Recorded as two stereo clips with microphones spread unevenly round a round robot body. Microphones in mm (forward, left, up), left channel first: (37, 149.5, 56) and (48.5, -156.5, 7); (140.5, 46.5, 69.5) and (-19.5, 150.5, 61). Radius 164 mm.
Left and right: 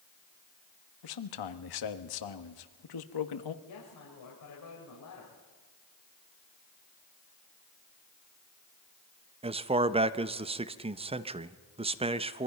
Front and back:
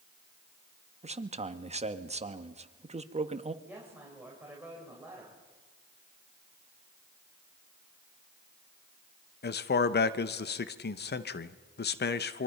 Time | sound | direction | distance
1.0 | a man speaking | 95° left | 1.5 m
3.6 | a woman speaking | 65° left | 5 m
9.4 | a man speaking | 30° right | 0.9 m